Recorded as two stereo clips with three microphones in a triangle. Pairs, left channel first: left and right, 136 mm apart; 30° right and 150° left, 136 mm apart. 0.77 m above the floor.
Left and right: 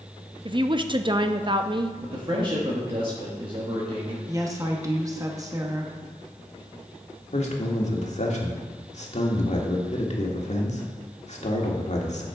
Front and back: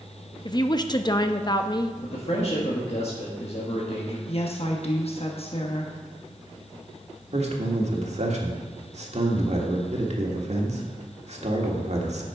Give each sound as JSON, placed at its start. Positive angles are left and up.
{"t": 0.5, "sound": "a woman speaking", "azimuth_deg": -65, "distance_m": 0.6}
{"t": 2.0, "sound": "a man speaking", "azimuth_deg": -45, "distance_m": 1.5}
{"t": 4.3, "sound": "a woman speaking", "azimuth_deg": -35, "distance_m": 1.2}
{"t": 7.3, "sound": "a man speaking", "azimuth_deg": 120, "distance_m": 1.6}